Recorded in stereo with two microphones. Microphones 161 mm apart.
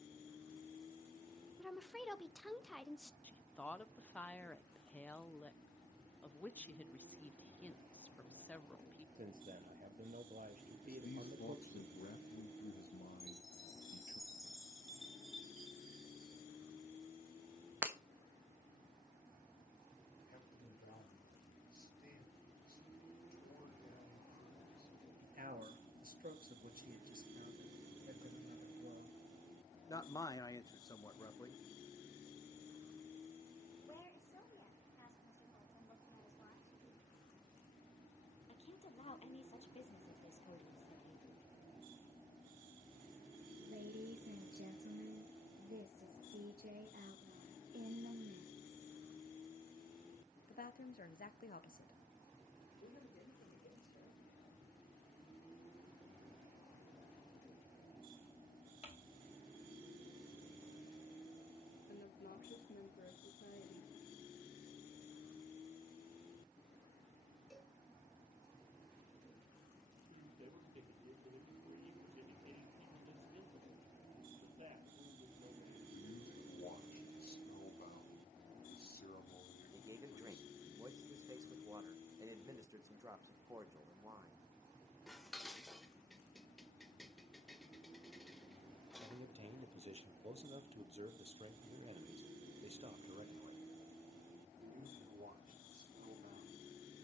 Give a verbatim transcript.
But I'm afraid I'll be tongue-tied and... St she thought of the fire at Pale Lick, of which she had received hints from several people. Since then, I have been obliged to feed upon the thoughts that rapidly through his mind. Hour, the strokes of which he had just counted, had been another blow. Not mine, I answered somewhat roughly. Where is Sylvia? Asked Mister Bolton, looking at his watch. I can't allow any such business as this, Hodie, said he. Ladies and gentlemen, this is D J Outlaw in the mix. The bathrooms are exactly opposite. We never did anything against her. An obnoxious member of society. They were ticketed, but it was for you for dedicating people invisible. But that rule is nowhere. You watch spellbound this ceremony. They gave him drink, moistened his face with water, and administered some drops of cordial and wine. Having obtained a position close enough to observe the strength of their enemies, they stopped to reconnoiter. The youth had watched spellbound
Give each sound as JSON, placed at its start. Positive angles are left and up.
{"t": 1.6, "sound": "a woman speaking", "side_deg": 0, "distance_m": 0.7}
{"t": 3.2, "sound": "a woman speaking", "side_deg": 10, "distance_m": 0.6}
{"t": 9.2, "sound": "a man speaking", "side_deg": -60, "distance_m": 0.6}
{"t": 10.8, "sound": "a man speaking", "side_deg": 75, "distance_m": 0.7}
{"t": 13.2, "sound": "a chime", "side_deg": 0, "distance_m": 3.0}
{"t": 17.8, "sound": "breaking glass", "side_deg": -15, "distance_m": 0.9}
{"t": 20.3, "sound": "a man speaking", "side_deg": 70, "distance_m": 4.5}
{"t": 25.2, "sound": "a man speaking", "side_deg": -60, "distance_m": 1.6}
{"t": 29.9, "sound": "a man speaking", "side_deg": 25, "distance_m": 0.5}
{"t": 33.8, "sound": "a woman speaking", "side_deg": 20, "distance_m": 2.0}
{"t": 38.5, "sound": "a woman speaking", "side_deg": 40, "distance_m": 1.0}
{"t": 43.6, "sound": "a woman speaking", "side_deg": -70, "distance_m": 1.0}
{"t": 50.5, "sound": "a woman speaking", "side_deg": 65, "distance_m": 0.7}
{"t": 52.8, "sound": "a man speaking", "side_deg": 70, "distance_m": 4.0}
{"t": 58.8, "sound": "crumpling", "side_deg": 40, "distance_m": 4.0}
{"t": 61.9, "sound": "a woman speaking", "side_deg": 80, "distance_m": 0.8}
{"t": 67.5, "sound": "a cowbell", "side_deg": 0, "distance_m": 3.0}
{"t": 70.1, "sound": "a man speaking", "side_deg": -45, "distance_m": 2.0}
{"t": 75.9, "sound": "a man speaking", "side_deg": 70, "distance_m": 2.5}
{"t": 79.7, "sound": "a man speaking", "side_deg": -20, "distance_m": 0.9}
{"t": 85.1, "sound": "dishes clattering", "side_deg": 0, "distance_m": 1.0}
{"t": 89.0, "sound": "a man speaking", "side_deg": -40, "distance_m": 1.0}
{"t": 94.6, "sound": "a man speaking", "side_deg": -60, "distance_m": 3.0}